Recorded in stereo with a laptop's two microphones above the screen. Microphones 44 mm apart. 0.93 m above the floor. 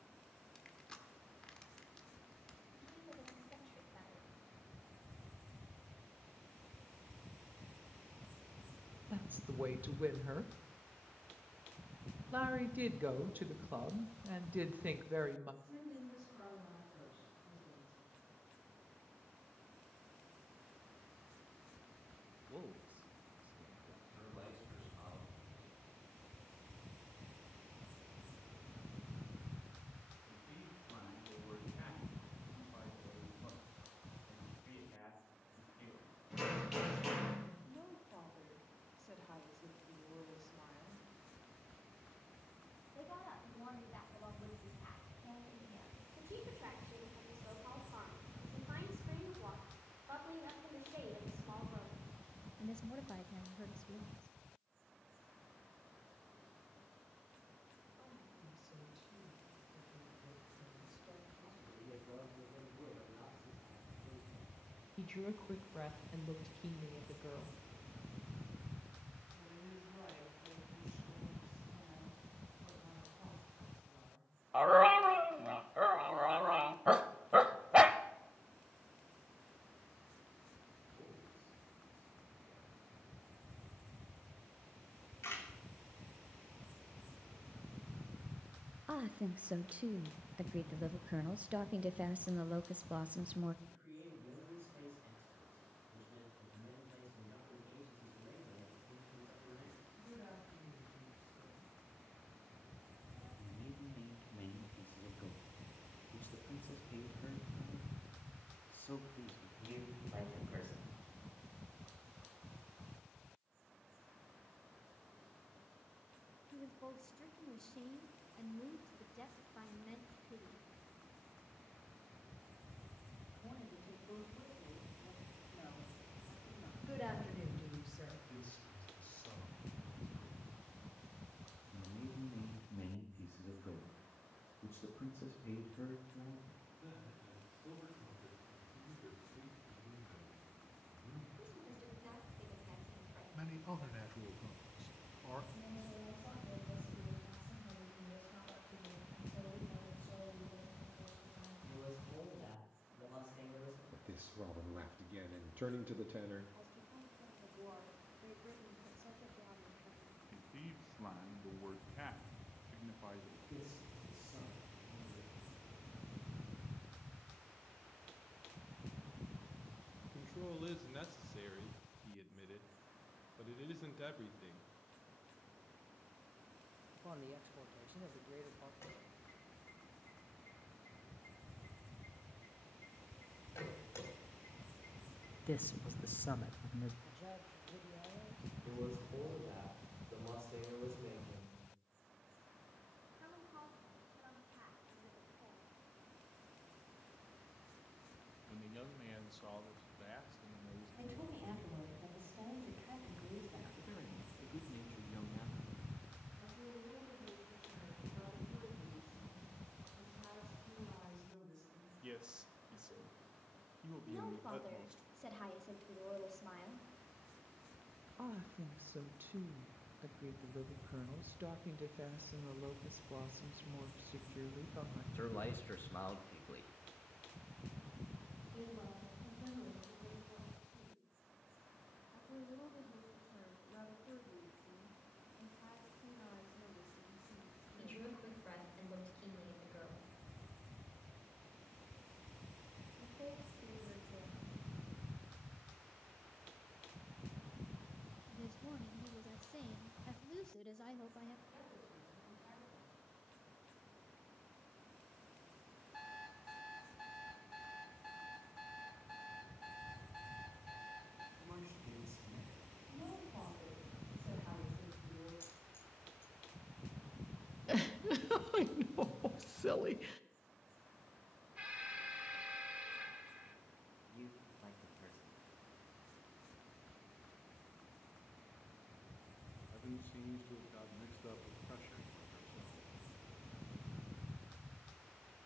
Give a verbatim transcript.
Hindi talaga nagka-trip tayo. That's the way to win her. Larry did go to the club and did think very much. Sending Miss Carlisle first, Miss Daisy. Wolves. Her life's personality. The thief ran toward the camp and tried to raise mud. When he free a cat, he killed it. No, father, said Hyas with a rural smile. They got up and wandered back along Winston's path, hand in hand. The chief attraction of the so-called farm was a fine spring of water bubbling up in the shade of a small grove. And this mortified him and hurt his feelings. I think so too, agreed Rose darkly. Possibly he had gone to the Ven Wood on the opposite side of Grimsby. He drew a quick breath and looked keenly at the girl. But it is right that you shall understand what my prospects are. Wolves, said the dog. I think so too, agreed the Little Colonel, stopping to fasten the locust blossoms more. Created Youngly Space Experts, which meant that the men placed in government agencies to regulate it came from its upper ranks. Good afternoon to you, sir. The maiden named many pieces of gold, which the princess paid her gladly, so pleased with her. You like him personally? He was both stricken with shame and moved to the depths by immense pity. I wanted to take both with me, but no, I could not. Good afternoon to you, sir. This is the son of his grief. And the maiden named many pieces of gold, which the princess paid her gladly. Then, as silver trumpets continued their sweet England note, a room. Which one, Mister McNutt? Beg of passing, pray. Many other natural products are. When the lights on Earth as he was passing heaven knew us not what to do, and so departed sore weeping and cursed the time. It was for that the mustanger was. At this, Robin laughed again, and turning to the tenor. As to fight from the war, Great Britain put such a throb in country. In thieves' slang, the word cat signifies. This was the son of Henry. Control is necessary, he admitted, but it isn't everything. Upon the exploitation of the greater part. This was the summit of mis- A judge with the arrows? It was for that the mustanger was making. Someone called to him to put on his hat as it was cold. When the young man saw this vast and amazing. They told me afterward that the stones had cut and bruised them. Apparently, a good-natured young athlete. After a whirl the host returned, rather hurriedly it seemed, and Tad's keen eyes noticed him. Yes, he said. He will be no, in the father, utmost. Said Hyacinth with a little smile. I think so too, agreed the Little Colonel, stopping to fasten the locust blossoms more securely behind. Sir Leicester smiled pinkly. They love and venerate the great horse too. After a whirl the host returned, rather hurriedly it seemed, and Tad's keen eyes noticed that he seemed thrilled. He drew a quick breath and looked keenly at the girl. The folks they were examining. This morning he was as sane, as lucid as I hope I have. The other three were in paradise. Marched against Mecca. No, father, said Hyacinth with a roar. I know, silly. You like him personally? Heaven seems to have got mixed up with pressures like ourselves.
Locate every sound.
0.6 s crushing: 20° left (ahead or behind), 1.5 m
2.7 s a woman speaking: 15° left (ahead or behind), 4.5 m
9.1 s a woman speaking: 40° right (ahead or behind), 1.1 m
15.6 s a woman speaking: 25° right (ahead or behind), 8.5 m
22.5 s a man speaking: 35° right (ahead or behind), 0.7 m
24.1 s a man speaking: 30° right (ahead or behind), 6 m
30.3 s a man speaking: 40° left (ahead or behind), 4.5 m
36.3 s hammering: 10° right (ahead or behind), 8.5 m
37.6 s a woman speaking: 5° left (ahead or behind), 1.6 m
43.0 s a woman speaking: 50° left (ahead or behind), 2.5 m
46.2 s a woman speaking: 70° right (ahead or behind), 3.5 m
52.6 s a woman speaking: 20° left (ahead or behind), 0.7 m
58.0 s a woman speaking: 5° right (ahead or behind), 5 m
61.4 s a man speaking: 10° right (ahead or behind), 6.5 m
65.0 s a woman speaking: 15° left (ahead or behind), 0.7 m
69.3 s a woman speaking: 20° right (ahead or behind), 6 m
74.5 s a dog barking: 20° right (ahead or behind), 0.8 m
80.9 s a man speaking: 50° right (ahead or behind), 7 m
84.8 s a camera shutter: 70° left (ahead or behind), 3 m
88.9 s a woman speaking: 30° right (ahead or behind), 0.5 m
93.7 s a man speaking: 50° right (ahead or behind), 6.5 m
100.0 s a woman speaking: 50° right (ahead or behind), 6 m
103.4 s a man speaking: 45° left (ahead or behind), 1.4 m
109.6 s a man speaking: 45° right (ahead or behind), 4.5 m
116.5 s a woman speaking: 10° left (ahead or behind), 1.0 m
123.3 s a woman speaking: 65° left (ahead or behind), 2.5 m
126.8 s a woman speaking: centre (ahead or behind), 3.5 m
128.3 s a man speaking: 35° left (ahead or behind), 4.5 m
131.7 s a man speaking: 65° left (ahead or behind), 1.5 m
136.8 s a man speaking: 10° right (ahead or behind), 2.5 m
141.4 s a woman speaking: 25° right (ahead or behind), 3 m
143.3 s a man speaking: 5° right (ahead or behind), 0.7 m
145.5 s a woman speaking: 35° left (ahead or behind), 4.5 m
151.7 s a man speaking: 25° right (ahead or behind), 7 m
153.9 s a man speaking: 40° right (ahead or behind), 0.9 m
156.6 s a woman speaking: 80° right, 2 m
160.3 s a man speaking: 5° right (ahead or behind), 0.9 m
163.5 s a man speaking: 25° right (ahead or behind), 2.5 m
170.1 s a man speaking: centre (ahead or behind), 0.7 m
176.9 s a man speaking: 40° right (ahead or behind), 0.6 m
178.8 s an alarm: 75° left (ahead or behind), 4 m
185.5 s a man speaking: 45° left (ahead or behind), 0.6 m
187.0 s a man speaking: 5° left (ahead or behind), 0.8 m
188.7 s a man speaking: 75° right (ahead or behind), 3 m
193.2 s a woman speaking: 60° right (ahead or behind), 1.9 m
198.5 s a man speaking: centre (ahead or behind), 0.7 m
201.0 s a woman speaking: 55° right (ahead or behind), 3 m
203.8 s a man speaking: 45° left (ahead or behind), 1.3 m
206.3 s a woman speaking: centre (ahead or behind), 7 m
212.0 s a man speaking: 20° right (ahead or behind), 0.8 m
214.1 s a woman speaking: 5° left (ahead or behind), 2.0 m
218.2 s a woman speaking: 50° right (ahead or behind), 0.8 m
225.1 s a man speaking: 50° left (ahead or behind), 1.0 m
228.4 s a woman speaking: 5° left (ahead or behind), 4 m
232.1 s a woman speaking: 75° left (ahead or behind), 1.3 m
237.8 s a woman speaking: 30° left (ahead or behind), 3.5 m
243.0 s a woman speaking: 75° right (ahead or behind), 2 m
248.3 s a woman speaking: 15° left (ahead or behind), 0.7 m
251.5 s a woman speaking: 15° right (ahead or behind), 6.5 m
255.9 s an alarm clock: 10° right (ahead or behind), 4.5 m
261.4 s a man speaking: 75° right (ahead or behind), 3 m
262.9 s a woman speaking: 50° right (ahead or behind), 5.5 m
265.4 s a dropped coin: 60° left (ahead or behind), 1.6 m
267.7 s a giggle: 5° right (ahead or behind), 0.7 m
271.6 s an alarm: 25° right (ahead or behind), 1.5 m
274.1 s a man speaking: 45° left (ahead or behind), 1.1 m
279.7 s a man speaking: 45° left (ahead or behind), 1.2 m